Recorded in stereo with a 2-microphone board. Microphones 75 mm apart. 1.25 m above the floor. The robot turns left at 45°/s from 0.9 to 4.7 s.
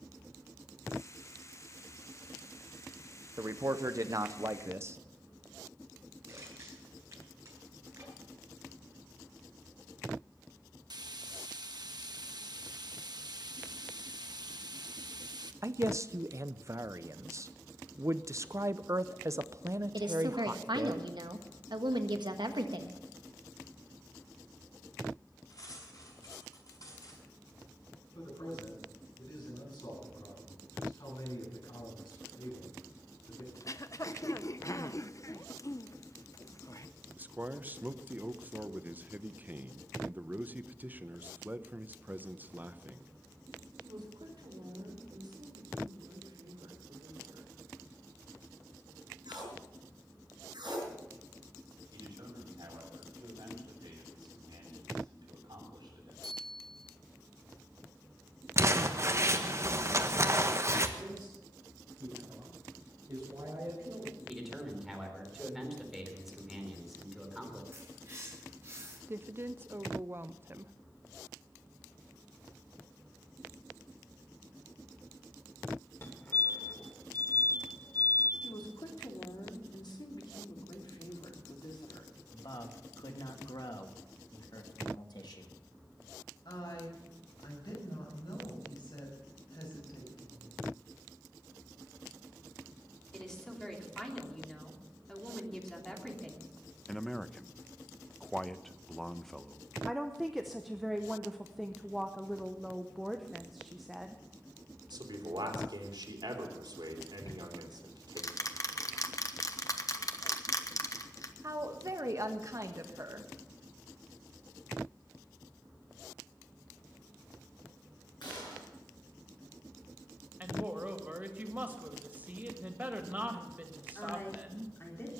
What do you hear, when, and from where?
3.4 s a man speaking: 65° right, 0.7 m; by 5.0 s 125° right, 0.7 m
6.3 s crushing: 40° right (ahead or behind), 7 m
10.9 s frying: 70° right (ahead or behind), 0.8 m
15.6 s a man speaking: 40° right (ahead or behind), 0.6 m
19.9 s a woman speaking: 85° right, 1.5 m
25.5 s cutlery clinking: 55° left (ahead or behind), 5.5 m
28.1 s a man speaking: 85° left, 9.5 m
33.5 s throat clearing: 45° left (ahead or behind), 0.5 m
37.2 s a man speaking: 25° right (ahead or behind), 0.7 m
43.8 s a woman speaking: 80° right, 4.5 m
49.2 s tape being pulled: 80° right, 7 m
51.9 s a man speaking: 70° right (ahead or behind), 7 m
56.2 s a bicycle bell: 75° right (ahead or behind), 5.5 m
58.6 s crumpling: 40° right (ahead or behind), 1.1 m
61.0 s a man speaking: 45° right (ahead or behind), 5.5 m
64.3 s a man speaking: 5° right (ahead or behind), 3.5 m
67.7 s a bird: 35° right (ahead or behind), 4 m
69.1 s a woman speaking: 30° right (ahead or behind), 0.6 m
76.0 s a fire alarm: 35° left (ahead or behind), 3 m
78.4 s a woman speaking: 85° left, 3 m
82.3 s a man speaking: 75° left (ahead or behind), 2 m
86.5 s a woman speaking: 80° left, 6 m
93.1 s a woman speaking: 5° left (ahead or behind), 3 m
96.9 s a man speaking: 5° left (ahead or behind), 0.6 m
99.9 s a woman speaking: centre (ahead or behind), 0.8 m
104.9 s a man speaking: 80° right, 3 m
107.2 s ticking: 50° left (ahead or behind), 1.1 m
111.4 s a woman speaking: 45° right (ahead or behind), 1.5 m
118.2 s a gunshot: 85° left, 8.5 m
120.4 s a woman speaking: 25° right (ahead or behind), 1.9 m
124.0 s a woman speaking: 35° left (ahead or behind), 4 m